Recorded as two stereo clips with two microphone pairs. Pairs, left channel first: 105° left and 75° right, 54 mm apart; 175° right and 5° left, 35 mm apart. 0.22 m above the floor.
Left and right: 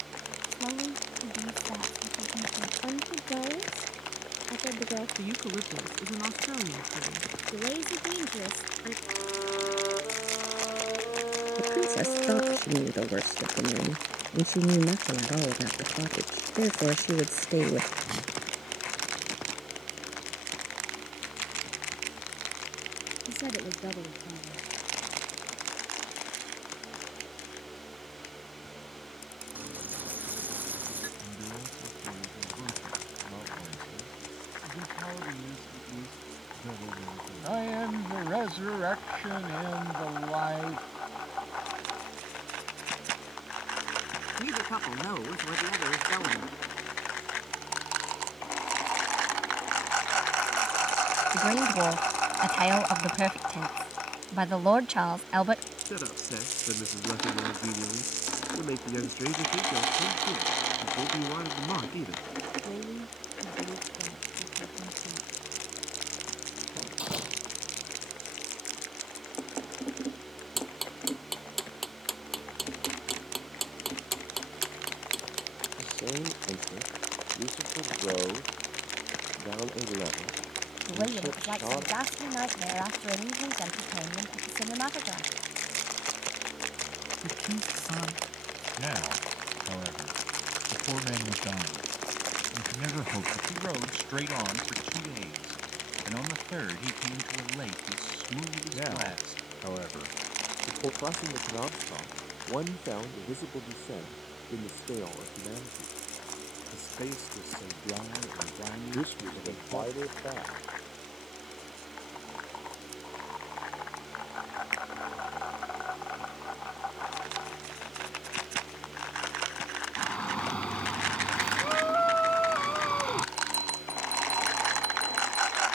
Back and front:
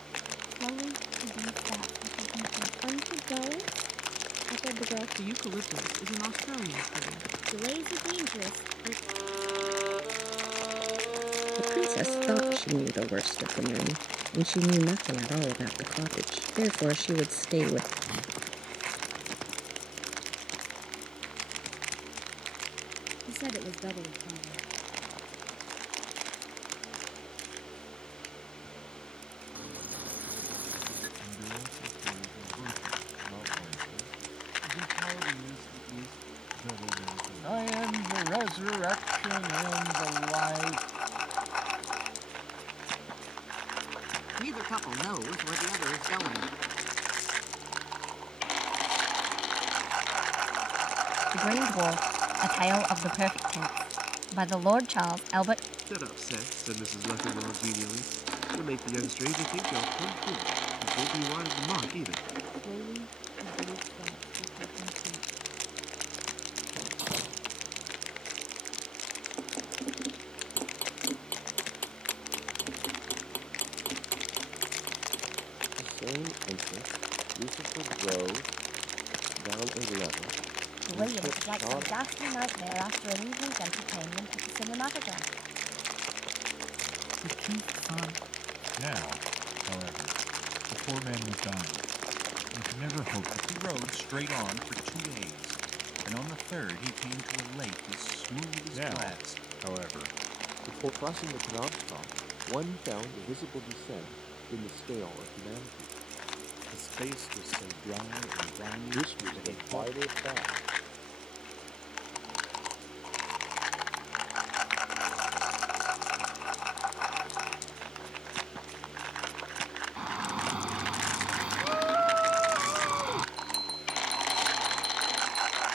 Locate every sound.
0.5 s a woman speaking: 160° right
2.8 s a woman speaking: 145° left
5.2 s a woman speaking: 110° right
7.5 s a woman speaking: 55° left
9.1 s a violin: 80° left
11.6 s a woman speaking: 75° left
18.0 s a whoosh: 5° left
23.3 s a woman speaking: 95° left
29.6 s a dropped coin: 20° right
31.2 s a man speaking: 100° left
37.4 s a man speaking: 100° right
44.4 s a woman speaking: 115° left
51.3 s a woman speaking: 20° right
55.9 s a man speaking: 110° left
62.5 s a woman speaking: 100° left
66.8 s a door slam: 5° right
70.6 s ticking: 165° right
75.8 s a man speaking: 35° left
80.9 s a woman speaking: straight behind
87.2 s a man speaking: 10° left
88.8 s a man speaking: 5° left
93.5 s a man speaking: 95° right
98.7 s a man speaking: 105° left
101.0 s a man speaking: 65° left
106.7 s a man speaking: 95° left
108.9 s a man speaking: 55° left
114.7 s a finger snap: 55° right
120.0 s a shout: 45° left
123.4 s a bell: 90° right